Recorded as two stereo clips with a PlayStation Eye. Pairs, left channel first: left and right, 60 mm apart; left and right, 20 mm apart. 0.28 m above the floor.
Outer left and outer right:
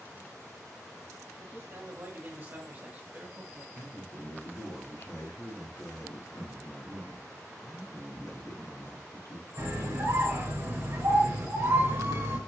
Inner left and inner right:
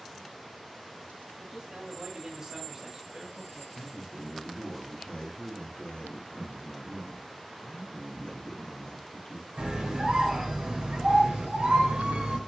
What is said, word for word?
Just now we're going to begin the soccer section. Sure. Okay. Technically, there's a door which I heard that uh, was coming to my room. And I didn't unlock it.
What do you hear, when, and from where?
1.4 s a man speaking: 50° right (ahead or behind), 2 m; by 3.6 s 20° right (ahead or behind), 1.4 m
3.8 s a man speaking: 75° left (ahead or behind), 3.5 m
9.6 s a scream: 60° right (ahead or behind), 2.5 m